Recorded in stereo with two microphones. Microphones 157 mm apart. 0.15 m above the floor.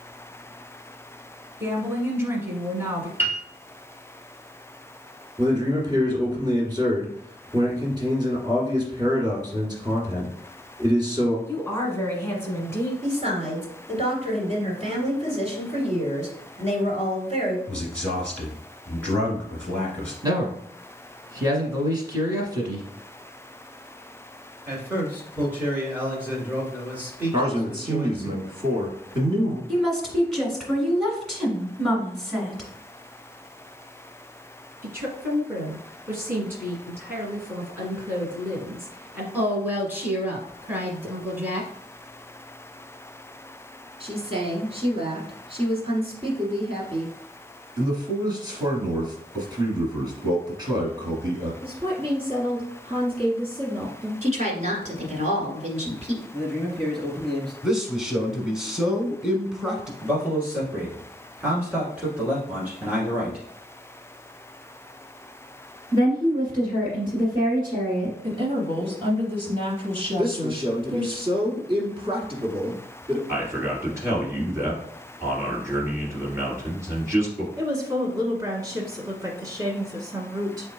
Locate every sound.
1.6 s a woman speaking: 15° right (ahead or behind), 1.1 m
3.2 s a piano: 15° right (ahead or behind), 1.9 m
5.4 s a man speaking: 25° right (ahead or behind), 1.9 m
11.5 s a woman speaking: 15° left (ahead or behind), 1.0 m
13.0 s a woman speaking: 40° right (ahead or behind), 1.9 m
17.7 s a man speaking: 5° left (ahead or behind), 1.5 m
20.2 s a man speaking: 25° right (ahead or behind), 1.3 m
24.7 s a man speaking: 10° right (ahead or behind), 1.8 m
27.3 s a man speaking: 35° right (ahead or behind), 1.2 m
29.7 s a woman speaking: centre (ahead or behind), 1.5 m
34.8 s a woman speaking: 15° right (ahead or behind), 1.6 m
39.3 s a woman speaking: 15° right (ahead or behind), 1.1 m
44.0 s a woman speaking: 35° right (ahead or behind), 1.2 m
47.8 s a man speaking: 25° right (ahead or behind), 1.4 m
51.6 s a woman speaking: 35° right (ahead or behind), 1.4 m
54.2 s a woman speaking: 45° right (ahead or behind), 1.4 m
56.3 s a man speaking: 5° left (ahead or behind), 2.5 m
57.6 s a man speaking: 5° right (ahead or behind), 1.0 m
60.0 s a man speaking: 5° right (ahead or behind), 1.4 m
65.9 s a woman speaking: 25° right (ahead or behind), 1.4 m
68.2 s a woman speaking: 30° right (ahead or behind), 2.5 m
70.2 s a man speaking: 35° right (ahead or behind), 1.5 m
73.3 s a man speaking: 20° right (ahead or behind), 2 m
77.6 s a woman speaking: 25° right (ahead or behind), 1.1 m